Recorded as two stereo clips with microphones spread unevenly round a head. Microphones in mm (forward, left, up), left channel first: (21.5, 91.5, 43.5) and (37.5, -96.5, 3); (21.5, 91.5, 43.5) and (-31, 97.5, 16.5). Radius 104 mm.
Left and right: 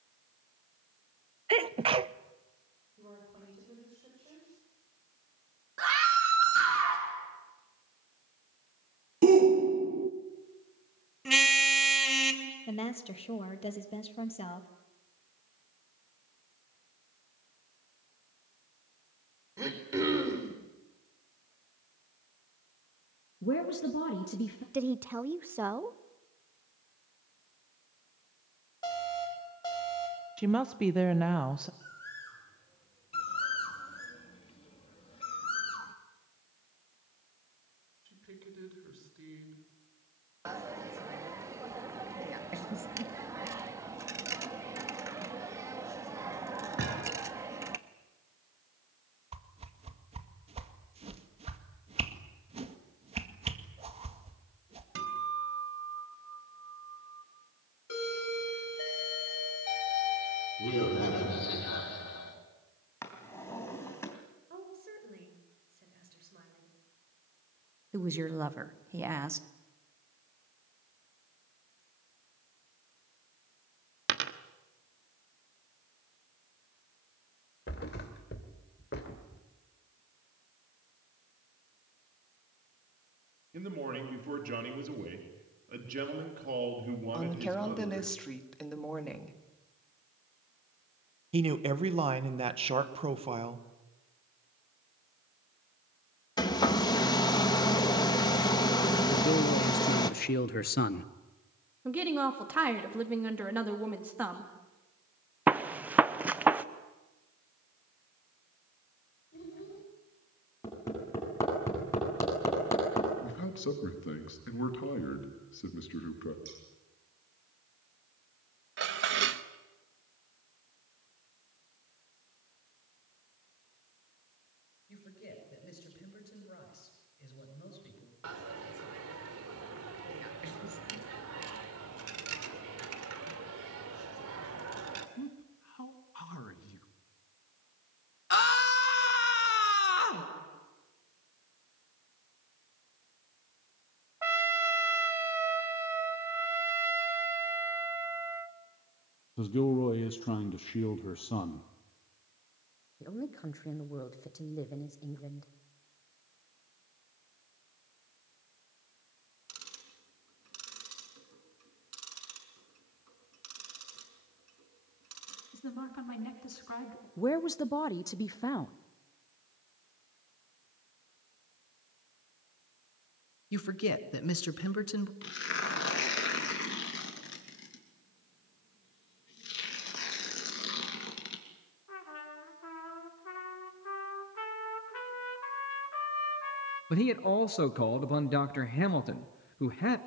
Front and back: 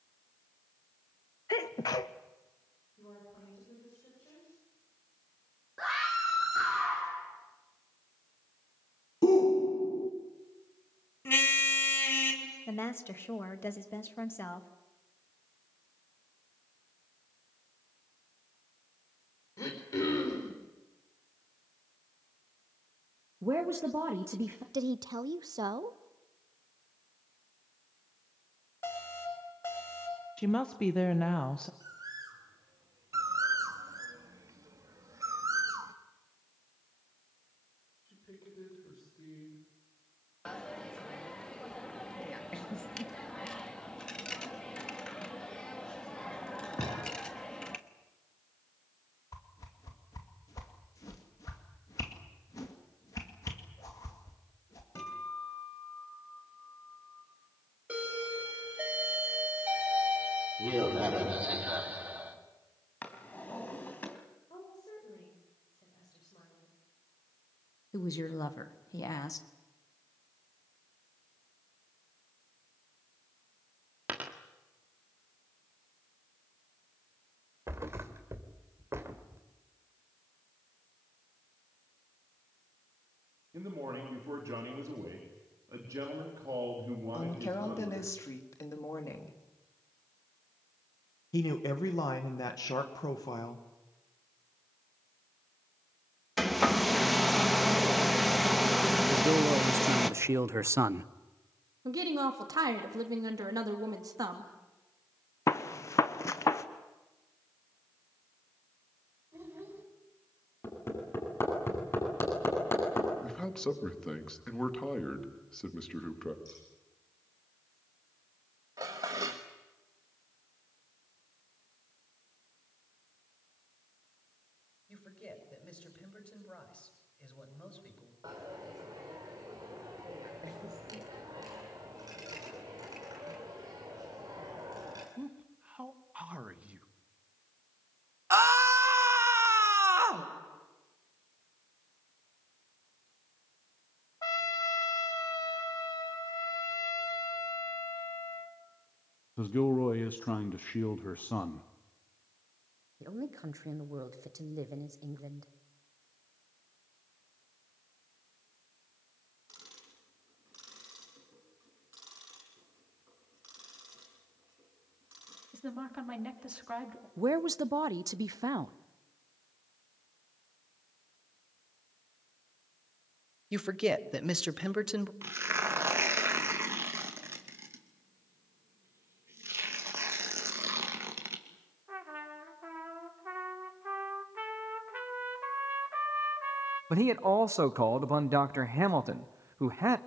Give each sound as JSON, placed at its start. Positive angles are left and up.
{"t": 1.5, "sound": "a sneeze", "azimuth_deg": -20, "distance_m": 0.8}
{"t": 3.0, "sound": "a woman speaking", "azimuth_deg": -25, "distance_m": 9.5}
{"t": 5.8, "sound": "a scream", "azimuth_deg": -95, "distance_m": 4.5}
{"t": 9.2, "sound": "a shout", "azimuth_deg": -40, "distance_m": 1.2}
{"t": 11.2, "sound": "a car horn", "azimuth_deg": 10, "distance_m": 3.0}
{"t": 12.7, "sound": "a woman speaking", "azimuth_deg": 35, "distance_m": 3.0}
{"t": 19.6, "sound": "throat clearing", "azimuth_deg": -10, "distance_m": 4.5}
{"t": 23.4, "sound": "a woman speaking", "azimuth_deg": 130, "distance_m": 1.9}
{"t": 24.7, "sound": "a woman speaking", "azimuth_deg": -170, "distance_m": 0.7}
{"t": 28.8, "sound": "an alarm", "azimuth_deg": 25, "distance_m": 10.0}
{"t": 30.4, "sound": "a woman speaking", "azimuth_deg": 15, "distance_m": 0.8}
{"t": 31.8, "sound": "a bird", "azimuth_deg": 170, "distance_m": 3.5}
{"t": 33.1, "sound": "a bird", "azimuth_deg": 140, "distance_m": 1.5}
{"t": 38.0, "sound": "a woman speaking", "azimuth_deg": -65, "distance_m": 6.0}
{"t": 40.5, "sound": "a dropped coin", "azimuth_deg": 0, "distance_m": 1.2}
{"t": 46.8, "sound": "a thud", "azimuth_deg": -50, "distance_m": 6.0}
{"t": 49.3, "sound": "a whoosh", "azimuth_deg": -25, "distance_m": 2.0}
{"t": 55.0, "sound": "a guitar", "azimuth_deg": -60, "distance_m": 3.5}
{"t": 57.9, "sound": "a doorbell", "azimuth_deg": 110, "distance_m": 6.0}
{"t": 63.0, "sound": "a drawer", "azimuth_deg": 25, "distance_m": 3.0}
{"t": 64.5, "sound": "a woman speaking", "azimuth_deg": -45, "distance_m": 7.0}
{"t": 67.9, "sound": "a woman speaking", "azimuth_deg": -5, "distance_m": 1.8}
{"t": 74.1, "sound": "a dropped coin", "azimuth_deg": -85, "distance_m": 1.3}
{"t": 77.7, "sound": "a thud", "azimuth_deg": 125, "distance_m": 2.5}
{"t": 83.5, "sound": "a man speaking", "azimuth_deg": -135, "distance_m": 4.0}
{"t": 87.1, "sound": "a woman speaking", "azimuth_deg": 10, "distance_m": 3.0}
{"t": 91.3, "sound": "a man speaking", "azimuth_deg": -25, "distance_m": 2.0}
{"t": 96.4, "sound": "a hair dryer", "azimuth_deg": 50, "distance_m": 1.2}
{"t": 99.1, "sound": "a man speaking", "azimuth_deg": 125, "distance_m": 0.9}
{"t": 101.8, "sound": "a woman speaking", "azimuth_deg": -170, "distance_m": 2.5}
{"t": 105.5, "sound": "a gunshot", "azimuth_deg": 0, "distance_m": 1.0}
{"t": 109.3, "sound": "a child speaking", "azimuth_deg": 135, "distance_m": 5.5}
{"t": 110.6, "sound": "hammering", "azimuth_deg": 20, "distance_m": 9.5}
{"t": 113.2, "sound": "a man speaking", "azimuth_deg": 70, "distance_m": 3.5}
{"t": 116.5, "sound": "scissors", "azimuth_deg": -55, "distance_m": 7.5}
{"t": 118.8, "sound": "dishes clattering", "azimuth_deg": -115, "distance_m": 1.2}
{"t": 124.9, "sound": "a man speaking", "azimuth_deg": 55, "distance_m": 7.5}
{"t": 128.2, "sound": "a dropped coin", "azimuth_deg": -110, "distance_m": 2.5}
{"t": 135.2, "sound": "a man speaking", "azimuth_deg": 100, "distance_m": 1.9}
{"t": 138.3, "sound": "a scream", "azimuth_deg": 135, "distance_m": 2.0}
{"t": 144.2, "sound": "a trumpet", "azimuth_deg": -5, "distance_m": 1.6}
{"t": 149.4, "sound": "a man speaking", "azimuth_deg": 40, "distance_m": 0.9}
{"t": 153.0, "sound": "a woman speaking", "azimuth_deg": 170, "distance_m": 1.5}
{"t": 159.5, "sound": "ticking", "azimuth_deg": -105, "distance_m": 5.0}
{"t": 165.5, "sound": "a woman speaking", "azimuth_deg": 100, "distance_m": 4.5}
{"t": 167.2, "sound": "a woman speaking", "azimuth_deg": 170, "distance_m": 0.6}
{"t": 173.5, "sound": "a man speaking", "azimuth_deg": 90, "distance_m": 1.4}
{"t": 175.2, "sound": "tearing paper", "azimuth_deg": 135, "distance_m": 3.0}
{"t": 181.9, "sound": "a trumpet", "azimuth_deg": 110, "distance_m": 3.5}
{"t": 186.9, "sound": "a man speaking", "azimuth_deg": 125, "distance_m": 0.8}